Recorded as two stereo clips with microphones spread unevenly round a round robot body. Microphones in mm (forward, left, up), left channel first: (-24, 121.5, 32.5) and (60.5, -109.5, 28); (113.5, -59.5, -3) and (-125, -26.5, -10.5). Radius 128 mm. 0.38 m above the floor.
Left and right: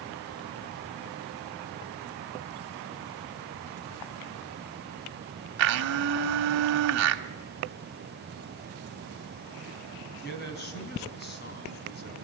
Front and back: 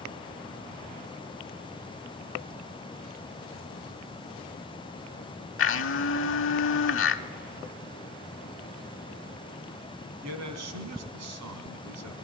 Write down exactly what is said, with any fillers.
Yeah, as soon as the sun is out.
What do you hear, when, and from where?
5.6 s a blender: 45° right, 1.0 m
10.2 s a man speaking: 160° left, 4 m